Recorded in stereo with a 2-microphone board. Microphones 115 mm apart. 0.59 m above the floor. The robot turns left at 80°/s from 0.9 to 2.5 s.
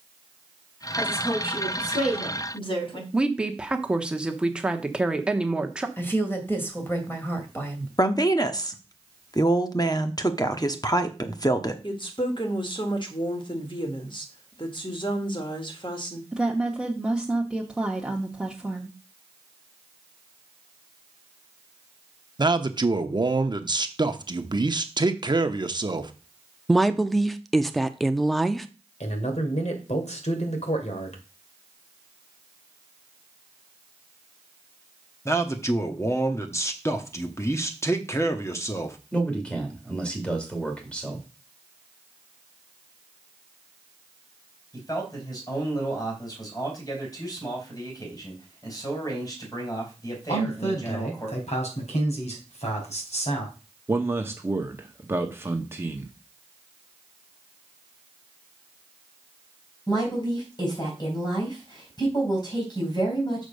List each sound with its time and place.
1.0 s a woman speaking: 170° left, 3.5 m; by 3.0 s 50° left, 3.5 m
3.1 s a woman speaking: 10° right (ahead or behind), 1.0 m
6.0 s a woman speaking: 20° left (ahead or behind), 2.5 m
8.0 s a woman speaking: 35° left (ahead or behind), 0.9 m
11.8 s a woman speaking: 45° left (ahead or behind), 1.7 m
16.3 s a woman speaking: 5° right (ahead or behind), 1.0 m
22.4 s a man speaking: 40° right (ahead or behind), 0.8 m
26.7 s a woman speaking: centre (ahead or behind), 0.6 m
29.0 s a man speaking: 70° left (ahead or behind), 1.9 m
35.2 s a man speaking: 25° left (ahead or behind), 1.1 m
39.1 s a man speaking: 10° left (ahead or behind), 2.5 m
44.7 s a man speaking: 35° left (ahead or behind), 3.5 m
50.3 s a man speaking: 70° left (ahead or behind), 4 m
53.9 s a man speaking: 20° right (ahead or behind), 0.9 m
59.9 s a woman speaking: 40° left (ahead or behind), 4 m